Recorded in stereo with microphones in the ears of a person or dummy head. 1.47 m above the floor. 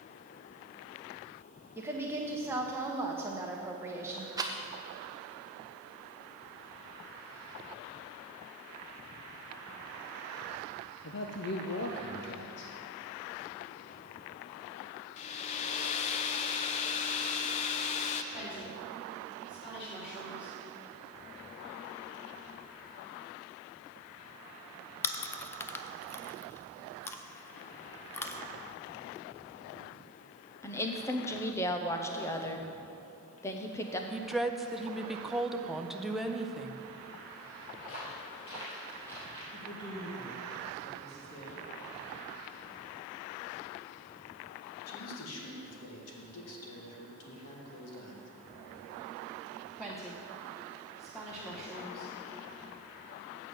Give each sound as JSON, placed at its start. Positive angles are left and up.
{"t": 1.8, "sound": "a woman speaking", "side_deg": -10, "distance_m": 1.1}
{"t": 4.4, "sound": "a rattle", "side_deg": -15, "distance_m": 0.6}
{"t": 11.0, "sound": "a man speaking", "side_deg": 60, "distance_m": 0.6}
{"t": 15.2, "sound": "a hair dryer", "side_deg": 35, "distance_m": 0.5}
{"t": 18.3, "sound": "a woman speaking", "side_deg": 40, "distance_m": 3.0}
{"t": 25.0, "sound": "chewing", "side_deg": 10, "distance_m": 0.5}
{"t": 30.6, "sound": "a woman speaking", "side_deg": 20, "distance_m": 0.7}
{"t": 34.1, "sound": "a woman speaking", "side_deg": 0, "distance_m": 0.6}
{"t": 37.8, "sound": "footsteps", "side_deg": 30, "distance_m": 1.6}
{"t": 39.5, "sound": "a woman speaking", "side_deg": 35, "distance_m": 1.3}
{"t": 44.9, "sound": "a man speaking", "side_deg": 85, "distance_m": 2.0}
{"t": 49.8, "sound": "a woman speaking", "side_deg": -5, "distance_m": 1.0}